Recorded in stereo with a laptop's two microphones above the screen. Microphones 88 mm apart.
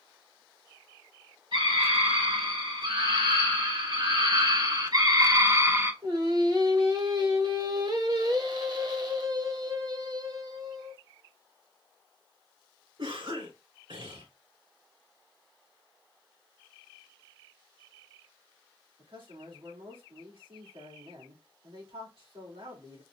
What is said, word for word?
Customers were mostly seafaring men, and they talked so loudly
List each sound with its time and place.
1.5 s a scream: 75° right (ahead or behind), 3 m; by 5.9 s 25° right (ahead or behind), 1.2 m
6.0 s singing: 50° right (ahead or behind), 0.9 m
13.0 s a cough: 70° right (ahead or behind), 3.5 m
19.0 s a man speaking: 75° right (ahead or behind), 3 m